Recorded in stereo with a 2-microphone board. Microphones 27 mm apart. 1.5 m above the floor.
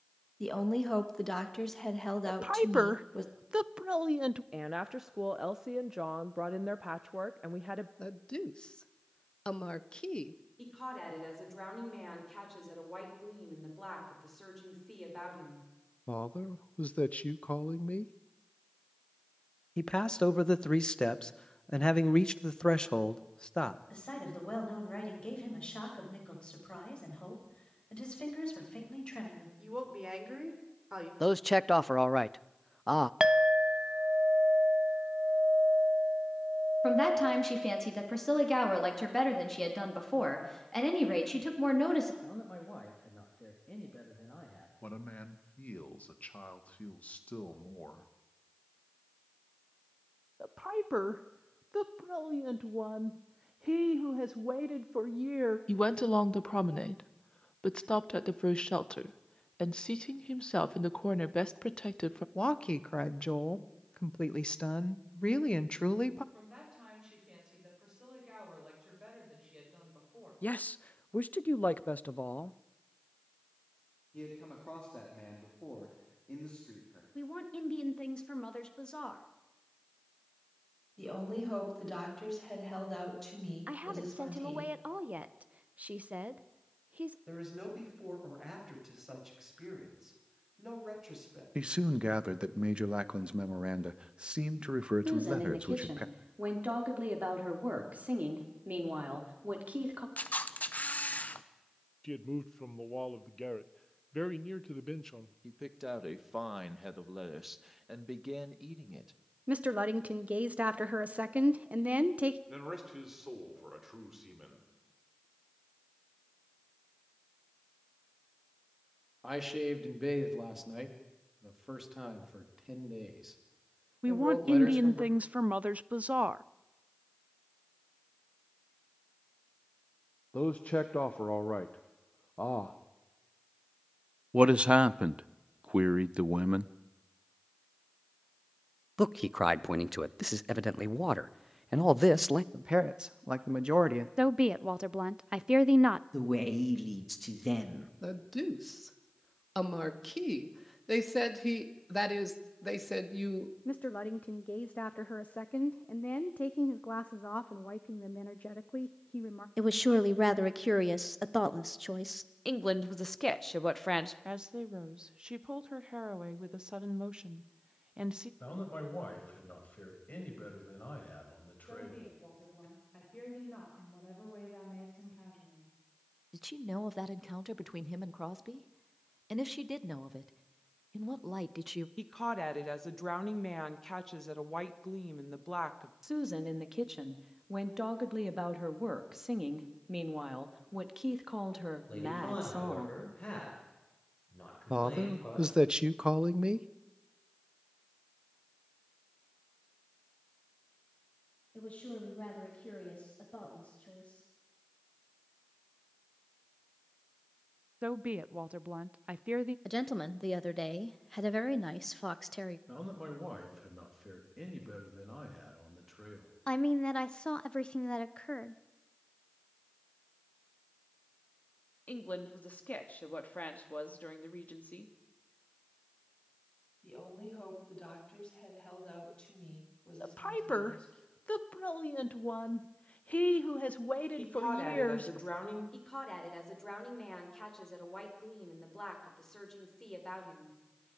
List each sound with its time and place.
0.4 s a woman speaking: 10° left (ahead or behind), 2 m
2.2 s a woman speaking: 35° right (ahead or behind), 0.6 m
4.5 s a woman speaking: 15° right (ahead or behind), 0.7 m
8.0 s a woman speaking: 35° left (ahead or behind), 0.9 m
10.6 s a woman speaking: 5° left (ahead or behind), 6.5 m
16.1 s a man speaking: 60° left (ahead or behind), 0.6 m
19.8 s a man speaking: 35° left (ahead or behind), 1.0 m
23.9 s a woman speaking: 40° left (ahead or behind), 7 m
29.6 s a woman speaking: 25° right (ahead or behind), 4.5 m
31.2 s a man speaking: centre (ahead or behind), 0.6 m
33.2 s a clink: 35° right (ahead or behind), 0.6 m
36.8 s a woman speaking: 10° left (ahead or behind), 3 m
42.2 s a man speaking: 30° left (ahead or behind), 3 m
44.8 s a man speaking: 70° left (ahead or behind), 1.9 m
50.4 s a woman speaking: 20° right (ahead or behind), 0.8 m
55.7 s a woman speaking: 35° left (ahead or behind), 1.0 m
62.4 s a woman speaking: 35° left (ahead or behind), 1.0 m
66.3 s a woman speaking: 25° right (ahead or behind), 9 m
70.4 s a man speaking: 85° left, 0.5 m
74.1 s a man speaking: 45° left (ahead or behind), 4 m
77.2 s a woman speaking: 30° left (ahead or behind), 2.5 m
81.0 s a woman speaking: 10° left (ahead or behind), 9.5 m
83.7 s a woman speaking: 65° right (ahead or behind), 1.1 m
87.3 s a man speaking: 15° right (ahead or behind), 8.5 m
91.5 s a man speaking: 40° right (ahead or behind), 1.1 m
95.0 s a woman speaking: 85° right, 4 m
100.2 s a camera shutter: 80° left, 1.0 m
102.0 s a man speaking: 15° left (ahead or behind), 0.9 m
105.4 s a man speaking: 10° right (ahead or behind), 1.4 m
109.5 s a woman speaking: 65° right (ahead or behind), 1.1 m
112.5 s a man speaking: 10° right (ahead or behind), 4 m
119.2 s a man speaking: 10° right (ahead or behind), 3 m
124.0 s a woman speaking: 65° right (ahead or behind), 0.5 m
130.3 s a man speaking: 65° left (ahead or behind), 0.9 m
134.3 s a man speaking: 45° right (ahead or behind), 0.5 m
139.0 s a man speaking: 5° right (ahead or behind), 0.6 m
142.5 s a man speaking: 35° right (ahead or behind), 0.6 m
144.2 s a woman speaking: 30° right (ahead or behind), 0.6 m
146.1 s a man speaking: centre (ahead or behind), 1.9 m
148.0 s a woman speaking: centre (ahead or behind), 2 m
153.7 s a woman speaking: 75° left (ahead or behind), 0.8 m
159.6 s a woman speaking: centre (ahead or behind), 1.0 m
162.4 s a woman speaking: 5° left (ahead or behind), 1.1 m
164.2 s a woman speaking: 35° right (ahead or behind), 1.2 m
168.4 s a man speaking: 80° left, 7 m
171.7 s a woman speaking: 35° left (ahead or behind), 6 m
176.3 s a woman speaking: 5° right (ahead or behind), 0.9 m
182.0 s a woman speaking: 10° left (ahead or behind), 1.5 m
186.0 s a woman speaking: 10° right (ahead or behind), 2.0 m
191.9 s a man speaking: 50° left (ahead or behind), 5.5 m
194.7 s a man speaking: 35° right (ahead or behind), 0.9 m
201.5 s a woman speaking: 60° left (ahead or behind), 7.5 m
207.8 s a woman speaking: 55° right (ahead or behind), 0.7 m
209.7 s a woman speaking: 5° left (ahead or behind), 1.1 m
212.7 s a man speaking: 5° right (ahead or behind), 3.5 m
216.5 s a woman speaking: 35° left (ahead or behind), 0.9 m
221.9 s a woman speaking: 80° left, 2.5 m
226.8 s a woman speaking: 40° left (ahead or behind), 8.5 m
230.0 s a woman speaking: 65° left (ahead or behind), 1.5 m
234.2 s a woman speaking: 50° left (ahead or behind), 4.5 m
235.7 s a woman speaking: 20° left (ahead or behind), 5 m